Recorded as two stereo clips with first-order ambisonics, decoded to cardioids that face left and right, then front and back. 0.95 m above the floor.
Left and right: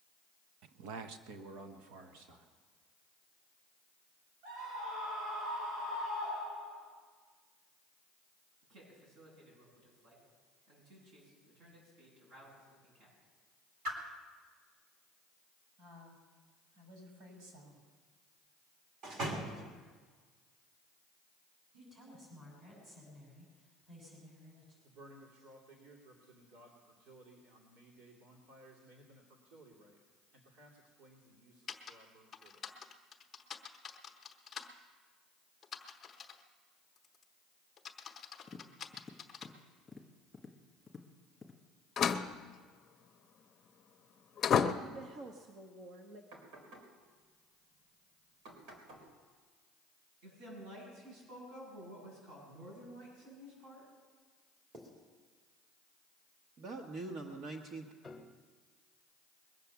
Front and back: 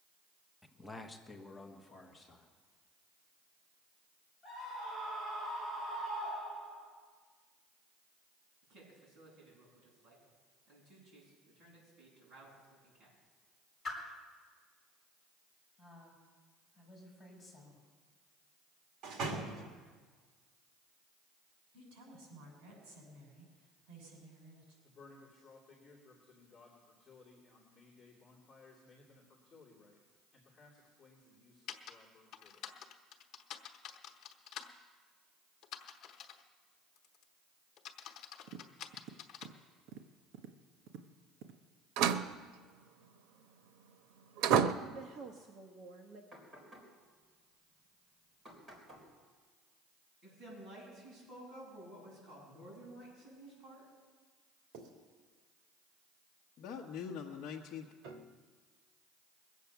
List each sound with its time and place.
0.6 s a man speaking: 80° right, 0.5 m; by 2.5 s 75° right, 2 m
4.4 s a scream: 85° right, 6.5 m
8.6 s a man speaking: 115° right, 9.5 m
13.8 s a whoosh: 70° right, 3.5 m
15.8 s a woman speaking: 75° right, 6 m
19.0 s a door slam: 130° right, 2.5 m
21.7 s a woman speaking: 150° right, 7 m
24.8 s a man speaking: 70° right, 3 m
31.7 s typing on a keyboard: 20° left, 1.1 m
38.5 s tapping: 170° left, 1.6 m
42.0 s a door slam: 155° left, 0.7 m
44.8 s a woman speaking: 130° right, 1.2 m
46.3 s knocking: 100° right, 3.5 m
50.2 s a woman speaking: 115° right, 8.5 m
54.7 s writing: 155° right, 3 m
56.6 s a man speaking: 45° right, 1.1 m
58.0 s a piano: 175° right, 1.1 m